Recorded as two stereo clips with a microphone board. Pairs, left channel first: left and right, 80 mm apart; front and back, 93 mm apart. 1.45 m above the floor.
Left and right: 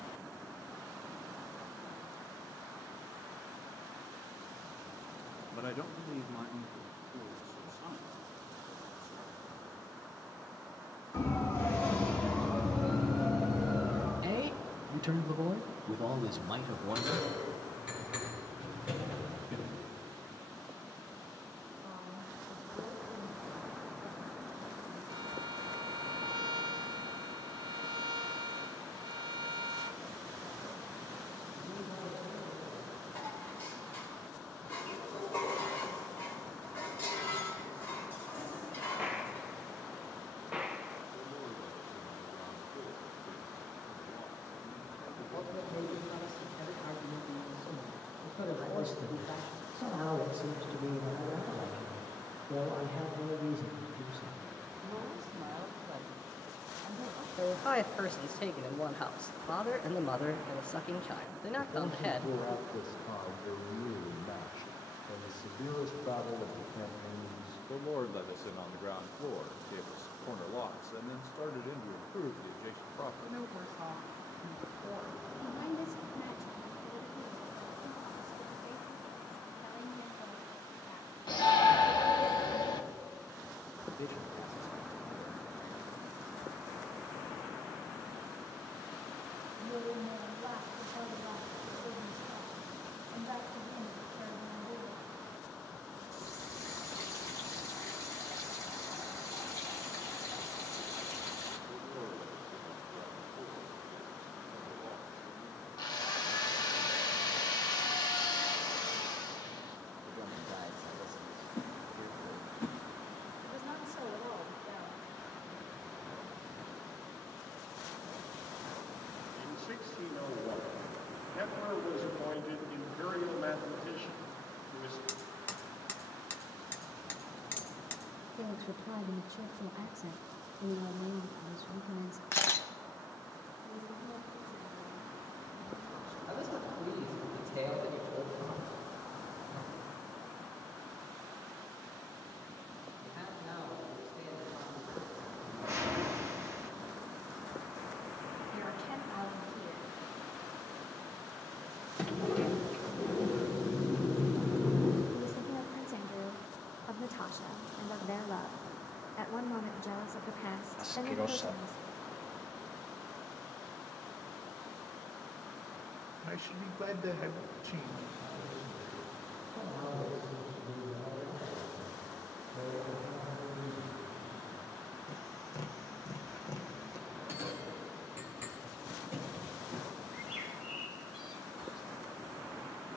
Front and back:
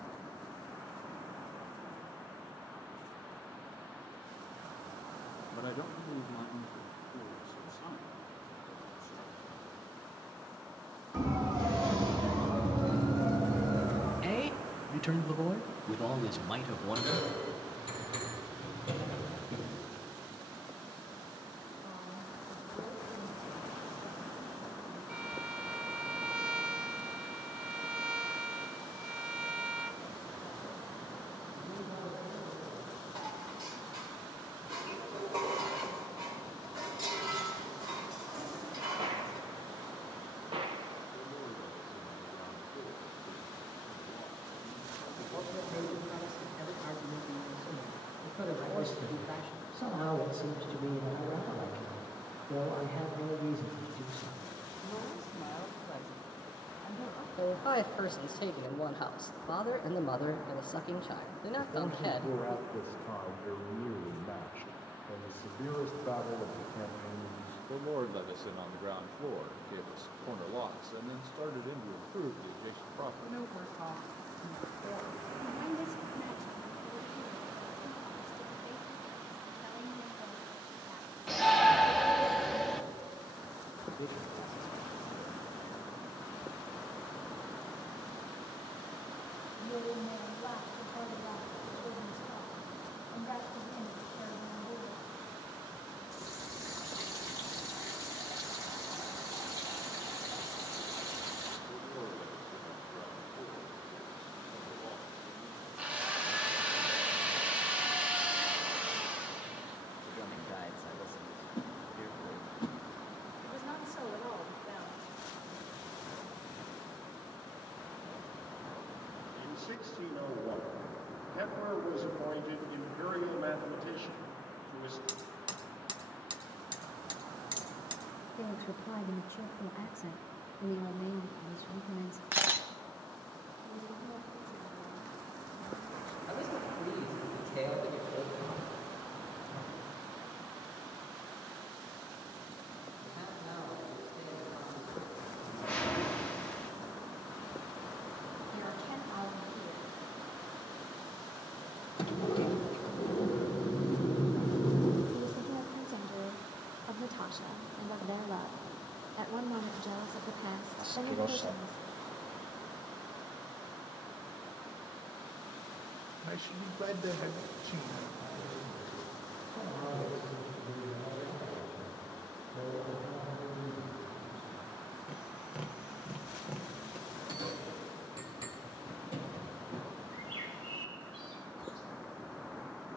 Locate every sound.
5.5 s a man speaking: 40° left, 0.5 m; by 9.9 s 55° right, 2 m
11.1 s a siren: 135° left, 2 m; by 14.1 s 170° right, 3.5 m
14.2 s a man speaking: 85° right, 0.8 m
16.7 s a bell: 165° right, 6.5 m
21.8 s a woman speaking: 145° right, 3.5 m
25.1 s a violin: 105° right, 0.5 m
31.5 s a man speaking: 170° left, 4.5 m
33.1 s dishes clattering: 150° left, 3.5 m
39.0 s a gunshot: 165° right, 0.7 m
41.1 s a man speaking: 35° left, 1.2 m
45.2 s a man speaking: 105° left, 2 m
48.6 s a man speaking: 155° right, 6 m
54.8 s a woman speaking: 50° right, 1.1 m
57.4 s a man speaking: 15° left, 0.6 m
61.6 s a man speaking: 65° left, 1.4 m
67.7 s a man speaking: 135° left, 0.6 m
73.2 s a woman speaking: 130° right, 1.7 m
75.4 s a woman speaking: 130° left, 1.9 m
81.3 s a shout: 90° left, 1.2 m
83.9 s a man speaking: 40° left, 1.0 m
89.6 s a woman speaking: 65° right, 2.5 m
96.1 s a running tap: 130° left, 2.5 m
101.7 s a man speaking: 80° right, 1.6 m
105.8 s a drill: 105° left, 1.0 m
110.1 s a man speaking: 70° right, 0.9 m
111.5 s a whoosh: 30° left, 0.7 m
113.4 s a woman speaking: 105° right, 4 m
119.3 s a man speaking: 160° left, 2.5 m
125.1 s hammering: 155° left, 1.0 m
128.4 s a woman speaking: 60° right, 0.6 m
132.3 s a camera shutter: 125° left, 0.7 m
133.6 s a woman speaking: 155° left, 5.5 m
136.3 s a man speaking: 135° right, 4 m
138.3 s a crack: 140° right, 4 m
143.0 s a man speaking: 165° right, 5.5 m
145.4 s a whoosh: 65° right, 1.1 m
148.5 s a woman speaking: 170° left, 3.5 m
152.0 s a sliding door: 15° left, 1.4 m
155.1 s a woman speaking: 145° left, 0.6 m
160.8 s a man speaking: 170° right, 0.6 m
166.2 s a man speaking: 140° right, 0.9 m
168.2 s a man speaking: 140° right, 6 m
175.1 s tapping: 105° left, 1.0 m
177.1 s a bell: 145° right, 2.0 m
180.1 s a bird: 170° right, 5 m